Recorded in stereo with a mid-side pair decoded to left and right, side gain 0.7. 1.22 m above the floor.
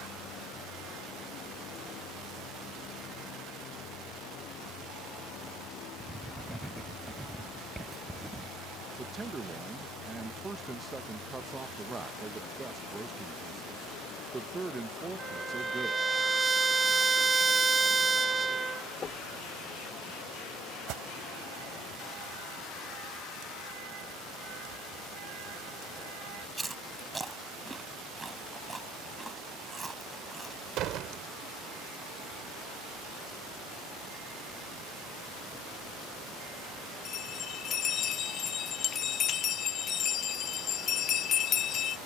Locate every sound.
6.0 s writing: 5° right
9.0 s a man speaking: 20° right
15.2 s a trumpet: 20° right
19.0 s knocking: 30° left
20.9 s an alarm: 60° right
26.6 s chewing: 15° right
30.8 s a door slam: 55° right
37.0 s a bell: 40° left